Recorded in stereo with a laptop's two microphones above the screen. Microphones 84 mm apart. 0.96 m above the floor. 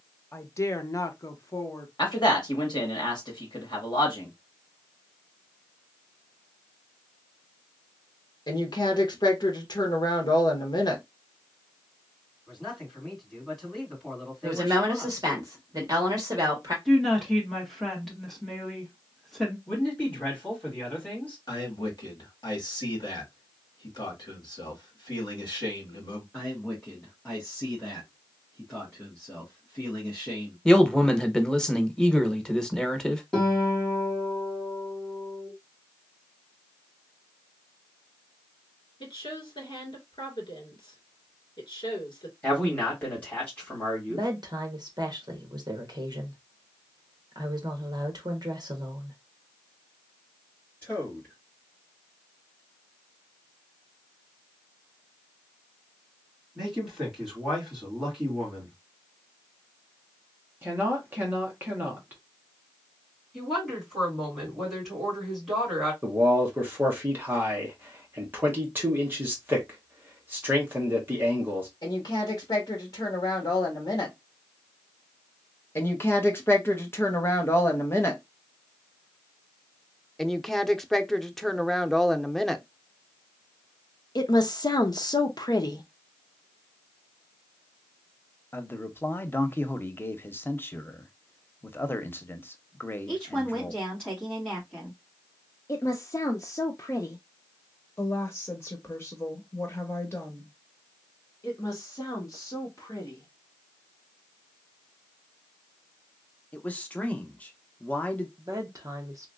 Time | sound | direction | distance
0.3 | a woman speaking | 30° left (ahead or behind) | 0.8 m
2.0 | a man speaking | 60° left (ahead or behind) | 1.6 m
8.5 | a woman speaking | 55° left (ahead or behind) | 1.0 m
12.5 | a man speaking | 5° left (ahead or behind) | 3 m
14.4 | a woman speaking | 45° right (ahead or behind) | 1.5 m
16.9 | a woman speaking | 5° left (ahead or behind) | 1.4 m
19.7 | a man speaking | 15° left (ahead or behind) | 2.5 m
21.5 | a man speaking | 60° left (ahead or behind) | 1.8 m
26.3 | a man speaking | 10° left (ahead or behind) | 1.4 m
30.6 | a man speaking | 10° left (ahead or behind) | 0.9 m
33.3 | a guitar | 5° left (ahead or behind) | 2.5 m
39.0 | a woman speaking | 70° left (ahead or behind) | 1.9 m
42.4 | a man speaking | 20° left (ahead or behind) | 2.5 m
44.1 | a woman speaking | 55° right (ahead or behind) | 1.1 m
50.8 | a man speaking | 15° left (ahead or behind) | 2.5 m
56.5 | a man speaking | 5° right (ahead or behind) | 2.5 m
60.6 | a woman speaking | 25° right (ahead or behind) | 1.1 m
63.3 | a woman speaking | centre (ahead or behind) | 2.5 m
66.0 | a man speaking | 25° right (ahead or behind) | 1.1 m
71.8 | a woman speaking | 45° left (ahead or behind) | 1.6 m
75.8 | a woman speaking | 30° left (ahead or behind) | 0.7 m
80.2 | a woman speaking | 5° left (ahead or behind) | 0.6 m
84.2 | a woman speaking | 50° left (ahead or behind) | 0.6 m
88.5 | a man speaking | 25° left (ahead or behind) | 0.7 m
93.1 | a woman speaking | 10° left (ahead or behind) | 2 m
95.7 | a woman speaking | 35° left (ahead or behind) | 0.6 m
98.0 | a woman speaking | 25° left (ahead or behind) | 0.9 m
101.4 | a woman speaking | 40° left (ahead or behind) | 1.6 m
106.5 | a man speaking | 15° left (ahead or behind) | 0.7 m
108.4 | a woman speaking | 40° right (ahead or behind) | 0.9 m